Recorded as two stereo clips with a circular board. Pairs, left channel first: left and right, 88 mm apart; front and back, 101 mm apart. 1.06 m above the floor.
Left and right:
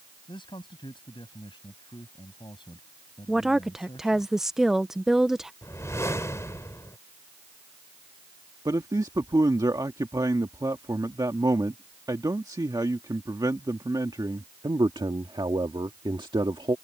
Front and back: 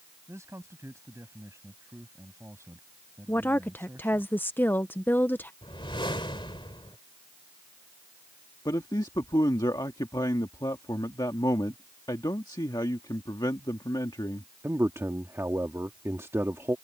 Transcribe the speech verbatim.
This constitutes the definition of truth and falsehood. What architect has the skill to build a tower? But if these Papuans are occupying the platform at that moment, I don't see how you can prevent them from entering. Pemberton, however, instead of holding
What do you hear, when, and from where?
0.3 s a man speaking: 120° left
3.3 s a woman speaking: 15° right
5.6 s a whoosh: 35° left
8.7 s a man speaking: 45° right
14.6 s a man speaking: 115° right